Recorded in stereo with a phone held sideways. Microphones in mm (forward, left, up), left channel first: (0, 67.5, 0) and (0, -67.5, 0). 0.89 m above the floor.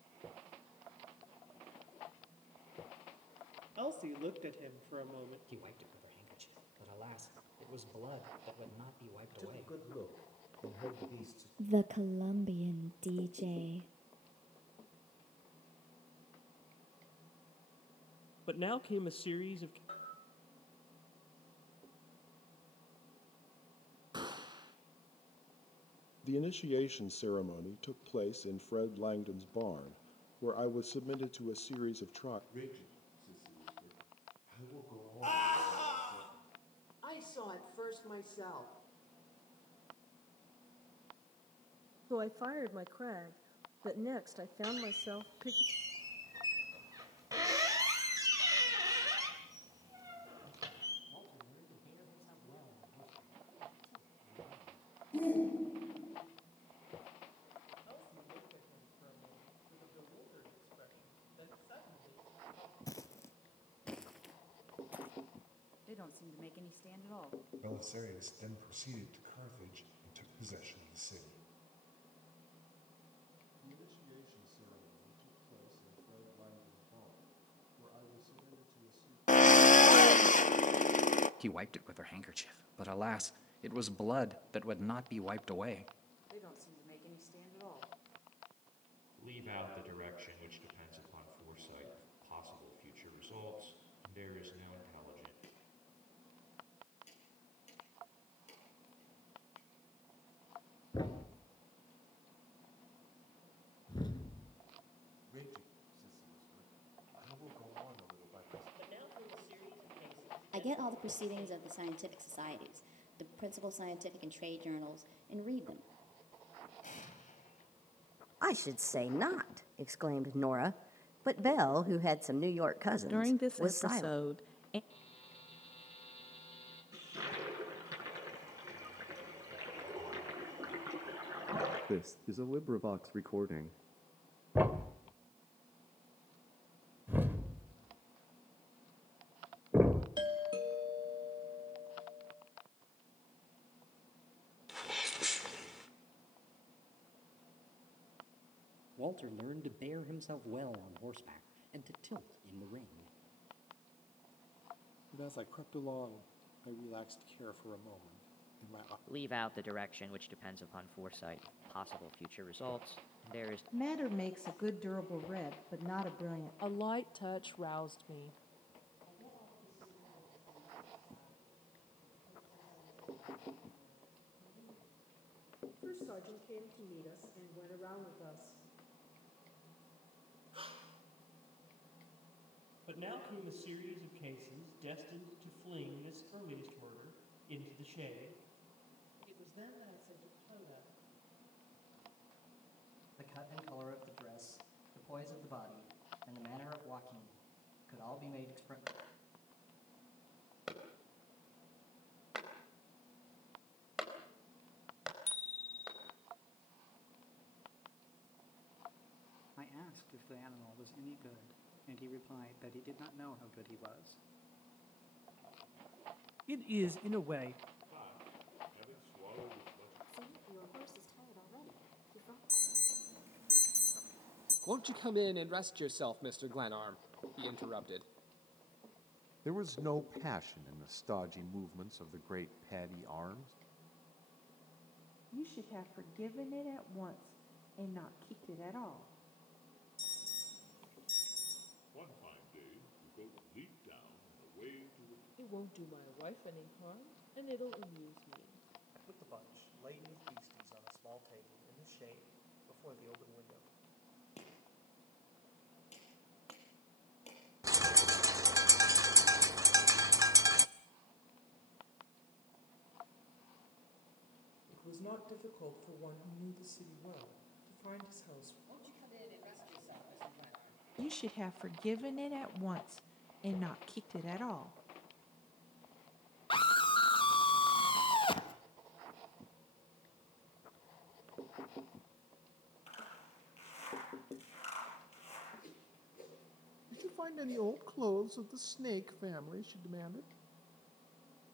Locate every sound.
3.8 s a woman speaking: 70° right (ahead or behind), 2 m
5.5 s a man speaking: 55° right (ahead or behind), 3 m
9.3 s a man speaking: 25° left (ahead or behind), 4 m
11.6 s a woman speaking: 60° right (ahead or behind), 0.6 m
18.5 s a man speaking: 45° left (ahead or behind), 0.7 m
19.9 s a bell: 50° left (ahead or behind), 3.5 m
24.1 s a gunshot: 35° right (ahead or behind), 1.4 m
26.2 s a man speaking: 50° left (ahead or behind), 0.7 m
32.5 s a man speaking: 85° left, 10 m
35.2 s a scream: 65° left (ahead or behind), 6.5 m
37.0 s a woman speaking: 35° left (ahead or behind), 3.5 m
42.1 s a woman speaking: 25° right (ahead or behind), 1.1 m
44.6 s a squeak: 25° right (ahead or behind), 3 m
51.1 s a man speaking: 50° left (ahead or behind), 7.5 m
55.1 s a shout: 15° left (ahead or behind), 1.3 m
57.9 s a woman speaking: 35° left (ahead or behind), 5.5 m
62.9 s footsteps: 25° left (ahead or behind), 1.0 m; by 65.1 s 15° right (ahead or behind), 1.1 m
65.9 s a woman speaking: 15° left (ahead or behind), 1.7 m
67.6 s a man speaking: 80° right, 5 m
73.6 s a man speaking: 35° right (ahead or behind), 6.5 m
79.3 s a drill: 70° left (ahead or behind), 0.7 m
81.4 s a man speaking: 5° right (ahead or behind), 0.8 m
86.3 s a woman speaking: 20° left (ahead or behind), 3.5 m
89.2 s a man speaking: 85° right, 6.5 m
95.4 s chopping: 60° left (ahead or behind), 7 m
100.9 s a thud: 35° left (ahead or behind), 1.4 m
105.3 s a man speaking: 30° right (ahead or behind), 5 m
108.8 s a man speaking: 70° right (ahead or behind), 5.5 m
110.5 s a woman speaking: 65° right (ahead or behind), 1.9 m
116.8 s an explosion: 70° left (ahead or behind), 3 m
118.4 s a woman speaking: 20° right (ahead or behind), 0.5 m
123.1 s a woman speaking: 5° left (ahead or behind), 0.7 m
124.9 s a buzzer: 55° left (ahead or behind), 3.5 m
126.9 s a toilet flushing: 25° right (ahead or behind), 7.5 m
131.9 s a man speaking: 20° right (ahead or behind), 0.5 m
134.6 s a thud: 15° right (ahead or behind), 1.1 m
140.2 s a doorbell: 35° right (ahead or behind), 3 m
144.7 s a sneeze: 5° right (ahead or behind), 2.5 m
149.0 s a man speaking: 65° right (ahead or behind), 1.4 m
155.1 s a man speaking: 40° left (ahead or behind), 1.1 m
159.1 s a man speaking: 10° left (ahead or behind), 0.7 m
163.7 s a woman speaking: 5° left (ahead or behind), 1.4 m
166.6 s a woman speaking: 35° left (ahead or behind), 0.5 m
169.1 s a woman speaking: 50° left (ahead or behind), 7 m
175.7 s a woman speaking: 20° left (ahead or behind), 3 m
180.5 s breathing: 45° right (ahead or behind), 2.5 m
182.9 s a man speaking: 50° right (ahead or behind), 6 m
189.3 s a woman speaking: 55° right (ahead or behind), 5.5 m
193.2 s a man speaking: 20° left (ahead or behind), 5 m
198.9 s a clap: 5° right (ahead or behind), 4 m
205.3 s a bicycle bell: 50° left (ahead or behind), 2 m
209.6 s a man speaking: 10° left (ahead or behind), 1.8 m
216.5 s a man speaking: 15° right (ahead or behind), 0.8 m
217.9 s a man speaking: 60° right (ahead or behind), 2.5 m
220.1 s a woman speaking: 30° left (ahead or behind), 3 m
222.5 s an alarm: 20° right (ahead or behind), 3 m
224.7 s a man speaking: 35° right (ahead or behind), 0.7 m
229.4 s a man speaking: 25° right (ahead or behind), 0.6 m
235.3 s a woman speaking: 15° left (ahead or behind), 1.5 m
240.0 s an alarm: 50° right (ahead or behind), 5.5 m
241.9 s a man speaking: 65° left (ahead or behind), 3 m
245.4 s a woman speaking: 60° left (ahead or behind), 1.2 m
248.9 s a man speaking: 20° right (ahead or behind), 3.5 m
254.4 s chopping: 55° left (ahead or behind), 8 m
257.6 s a bird: 25° right (ahead or behind), 0.5 m
264.7 s a woman speaking: 80° left, 3 m
268.7 s a man speaking: 70° right (ahead or behind), 4.5 m
271.0 s a woman speaking: 5° left (ahead or behind), 0.9 m
276.5 s a scream: 40° left (ahead or behind), 1.3 m
282.9 s a zipper: 50° left (ahead or behind), 8.5 m
285.6 s a whoosh: 85° left, 7 m
286.9 s a man speaking: 30° right (ahead or behind), 0.8 m